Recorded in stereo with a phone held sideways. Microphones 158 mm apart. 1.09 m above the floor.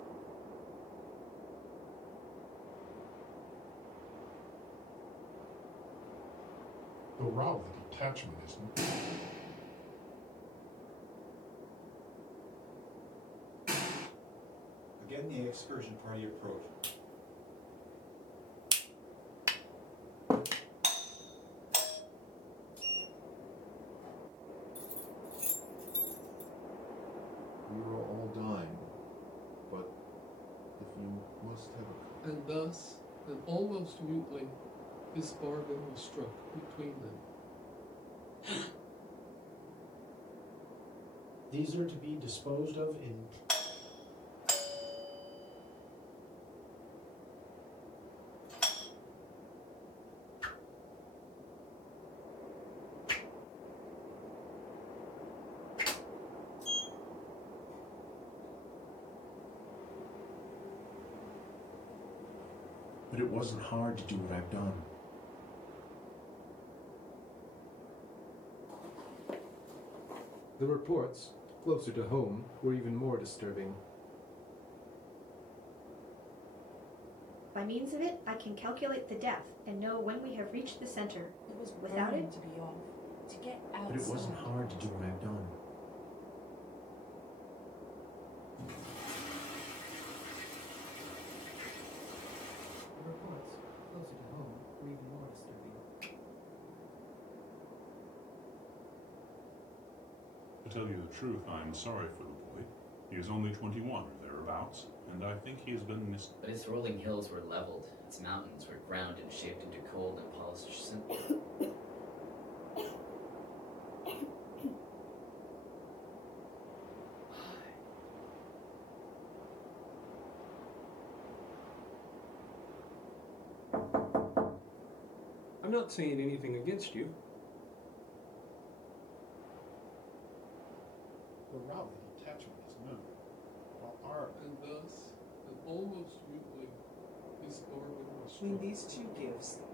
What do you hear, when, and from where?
7.2 s a man speaking: 45° right (ahead or behind), 2.5 m
8.8 s a pop: 70° right (ahead or behind), 2 m
15.0 s a man speaking: 55° right (ahead or behind), 1.8 m
16.8 s a clap: 30° right (ahead or behind), 0.5 m
19.5 s tapping: 20° right (ahead or behind), 0.6 m
20.8 s a doorbell: 45° right (ahead or behind), 1.2 m
22.8 s a sliding door: 10° left (ahead or behind), 1.0 m
24.8 s keys jangling: 15° left (ahead or behind), 1.1 m
27.7 s a man speaking: 50° right (ahead or behind), 0.6 m
32.2 s a woman speaking: 5° right (ahead or behind), 0.9 m
38.4 s a gasp: 40° left (ahead or behind), 0.7 m
41.5 s a man speaking: 50° right (ahead or behind), 2.5 m
43.5 s a doorbell: 5° left (ahead or behind), 1.6 m
50.4 s a whoosh: 30° left (ahead or behind), 0.9 m
56.6 s a sliding door: 45° left (ahead or behind), 0.8 m
63.1 s a man speaking: 55° left (ahead or behind), 1.0 m
68.7 s footsteps: 10° right (ahead or behind), 1.6 m; by 70.4 s 20° left (ahead or behind), 1.1 m
70.6 s a man speaking: 35° left (ahead or behind), 0.7 m
77.5 s a woman speaking: 55° right (ahead or behind), 0.8 m
81.5 s a woman speaking: 25° left (ahead or behind), 1.2 m
83.9 s a man speaking: centre (ahead or behind), 1.4 m
88.6 s a toilet flushing: 35° left (ahead or behind), 1.7 m
93.0 s a man speaking: 40° right (ahead or behind), 2.5 m
96.0 s a finger snap: 65° right (ahead or behind), 1.7 m
100.7 s a man speaking: 50° right (ahead or behind), 0.8 m
106.4 s a man speaking: 80° right, 1.5 m
111.1 s a cough: 45° left (ahead or behind), 0.6 m
117.3 s whispering: 30° left (ahead or behind), 0.9 m
123.7 s knocking: 50° right (ahead or behind), 1.7 m
125.6 s a man speaking: 80° left, 0.6 m
131.5 s a man speaking: 55° right (ahead or behind), 0.9 m
134.4 s a woman speaking: 20° left (ahead or behind), 1.1 m
138.4 s a woman speaking: 70° right (ahead or behind), 1.5 m